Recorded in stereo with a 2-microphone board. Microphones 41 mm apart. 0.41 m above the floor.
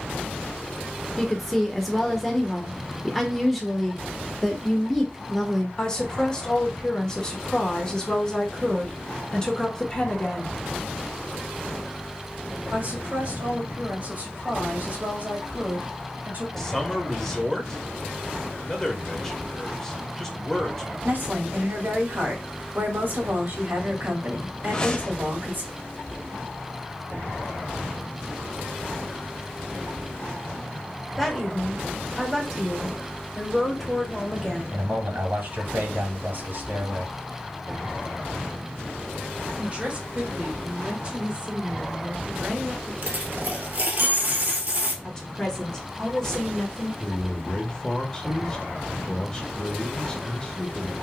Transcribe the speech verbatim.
You could see, as well as anyone, the unusually, the unique leveling. I suppressed all appearance of surprise as well as I could, and took up the pen again. I suppressed all appearance of surprise as well as I could, and took... Summer resort? Another invention of hers. Just words. Nestling in her very heart, where most of all she had her company, and least of all could... That evening, I left you and rode toward home again. In a moment, I watched her fade down the dusty stairway. He dressed quickly and went to his sitting room where he rang up the... At present, I will say nothing. There were red foxes, cross grays, and sleeping.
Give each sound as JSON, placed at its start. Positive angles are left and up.
{"t": 1.2, "sound": "a woman speaking", "side_deg": 0, "distance_m": 0.7}
{"t": 5.8, "sound": "a woman speaking", "side_deg": 20, "distance_m": 0.9}
{"t": 12.7, "sound": "a woman speaking", "side_deg": -55, "distance_m": 2.0}
{"t": 16.6, "sound": "a man speaking", "side_deg": 10, "distance_m": 1.1}
{"t": 21.0, "sound": "a woman speaking", "side_deg": -55, "distance_m": 1.8}
{"t": 24.6, "sound": "a whoosh", "side_deg": 25, "distance_m": 0.5}
{"t": 31.2, "sound": "a woman speaking", "side_deg": 0, "distance_m": 1.1}
{"t": 34.7, "sound": "a man speaking", "side_deg": -65, "distance_m": 1.9}
{"t": 39.6, "sound": "a woman speaking", "side_deg": -30, "distance_m": 1.1}
{"t": 43.0, "sound": "a dropped coin", "side_deg": -50, "distance_m": 0.9}
{"t": 45.0, "sound": "a woman speaking", "side_deg": 20, "distance_m": 1.3}
{"t": 47.0, "sound": "a man speaking", "side_deg": 20, "distance_m": 0.9}